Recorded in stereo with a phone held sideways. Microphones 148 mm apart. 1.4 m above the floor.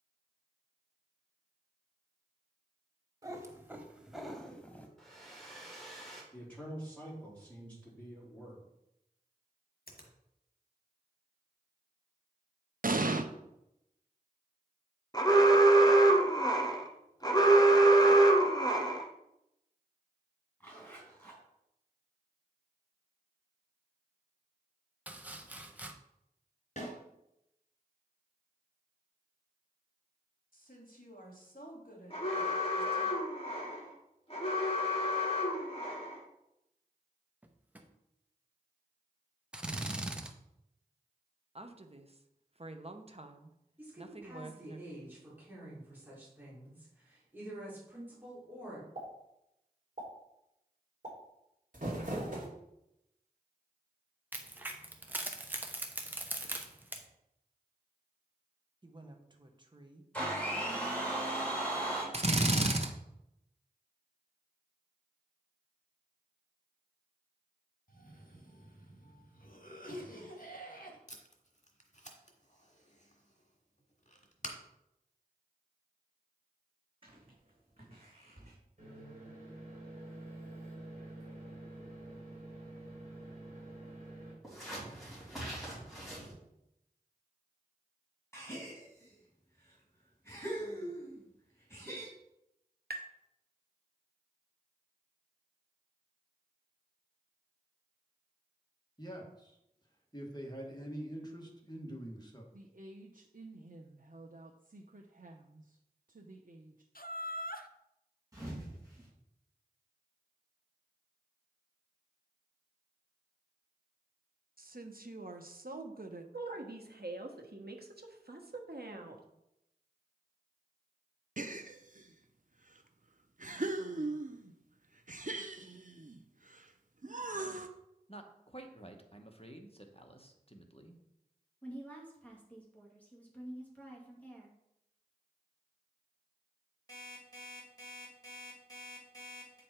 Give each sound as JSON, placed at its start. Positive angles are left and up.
{"t": 3.2, "sound": "a cat meowing", "side_deg": -25, "distance_m": 1.3}
{"t": 5.0, "sound": "a hair dryer", "side_deg": 0, "distance_m": 2.5}
{"t": 6.3, "sound": "a man speaking", "side_deg": 10, "distance_m": 4.0}
{"t": 9.9, "sound": "a finger snap", "side_deg": 75, "distance_m": 1.5}
{"t": 12.8, "sound": "an explosion", "side_deg": -60, "distance_m": 0.6}
{"t": 15.1, "sound": "an alarm", "side_deg": 25, "distance_m": 1.1}
{"t": 20.6, "sound": "a zipper", "side_deg": 10, "distance_m": 4.5}
{"t": 25.1, "sound": "chopping", "side_deg": -10, "distance_m": 0.8}
{"t": 26.8, "sound": "a snare drum", "side_deg": 50, "distance_m": 3.0}
{"t": 30.5, "sound": "a woman speaking", "side_deg": 60, "distance_m": 2.0}
{"t": 32.1, "sound": "an alarm", "side_deg": 40, "distance_m": 2.5}
{"t": 37.4, "sound": "a drawer", "side_deg": -10, "distance_m": 0.8}
{"t": 39.5, "sound": "a drill", "side_deg": -5, "distance_m": 0.7}
{"t": 41.5, "sound": "a woman speaking", "side_deg": -40, "distance_m": 0.9}
{"t": 43.8, "sound": "a woman speaking", "side_deg": -10, "distance_m": 4.0}
{"t": 49.0, "sound": "a pop", "side_deg": -45, "distance_m": 3.5}
{"t": 51.7, "sound": "crumpling", "side_deg": -55, "distance_m": 2.5}
{"t": 54.3, "sound": "a crack", "side_deg": -10, "distance_m": 1.0}
{"t": 58.8, "sound": "a woman speaking", "side_deg": -30, "distance_m": 1.2}
{"t": 60.1, "sound": "a blender", "side_deg": 10, "distance_m": 4.5}
{"t": 62.1, "sound": "a drill", "side_deg": -45, "distance_m": 0.9}
{"t": 67.9, "sound": "a cough", "side_deg": 60, "distance_m": 2.0}
{"t": 71.1, "sound": "tape being pulled", "side_deg": 50, "distance_m": 1.3}
{"t": 77.0, "sound": "footsteps", "side_deg": -35, "distance_m": 3.5}
{"t": 78.8, "sound": "a microwave", "side_deg": -50, "distance_m": 4.0}
{"t": 84.4, "sound": "scissors", "side_deg": 0, "distance_m": 4.5}
{"t": 88.3, "sound": "a gasp", "side_deg": 15, "distance_m": 4.0}
{"t": 92.9, "sound": "tapping", "side_deg": -80, "distance_m": 0.9}
{"t": 99.0, "sound": "a man speaking", "side_deg": 25, "distance_m": 1.7}
{"t": 102.5, "sound": "a woman speaking", "side_deg": -60, "distance_m": 0.7}
{"t": 107.0, "sound": "laughter", "side_deg": 70, "distance_m": 0.9}
{"t": 108.3, "sound": "a thud", "side_deg": -25, "distance_m": 5.0}
{"t": 114.6, "sound": "a woman speaking", "side_deg": -65, "distance_m": 1.0}
{"t": 116.3, "sound": "a woman speaking", "side_deg": -85, "distance_m": 1.3}
{"t": 121.4, "sound": "a gasp", "side_deg": -55, "distance_m": 0.7}
{"t": 128.1, "sound": "a man speaking", "side_deg": 40, "distance_m": 1.0}
{"t": 131.6, "sound": "a woman speaking", "side_deg": 10, "distance_m": 2.5}
{"t": 136.9, "sound": "an alarm clock", "side_deg": 25, "distance_m": 3.0}